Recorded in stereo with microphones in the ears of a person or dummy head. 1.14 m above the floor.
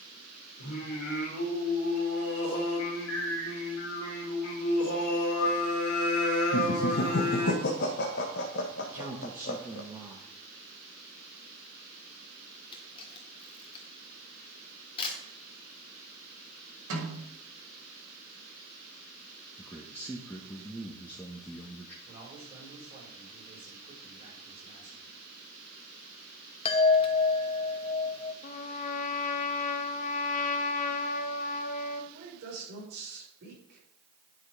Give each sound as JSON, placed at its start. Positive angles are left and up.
{"t": 0.6, "sound": "singing", "side_deg": 65, "distance_m": 3.5}
{"t": 6.5, "sound": "laughter", "side_deg": 55, "distance_m": 1.3}
{"t": 8.8, "sound": "a man speaking", "side_deg": -10, "distance_m": 1.3}
{"t": 12.7, "sound": "a camera shutter", "side_deg": 35, "distance_m": 1.9}
{"t": 16.9, "sound": "a snare drum", "side_deg": -80, "distance_m": 6.0}
{"t": 19.6, "sound": "a man speaking", "side_deg": 10, "distance_m": 1.5}
{"t": 22.1, "sound": "a man speaking", "side_deg": -25, "distance_m": 5.0}
{"t": 26.6, "sound": "a chime", "side_deg": 35, "distance_m": 0.8}
{"t": 28.4, "sound": "a trumpet", "side_deg": 45, "distance_m": 1.0}
{"t": 32.1, "sound": "a woman speaking", "side_deg": -60, "distance_m": 5.0}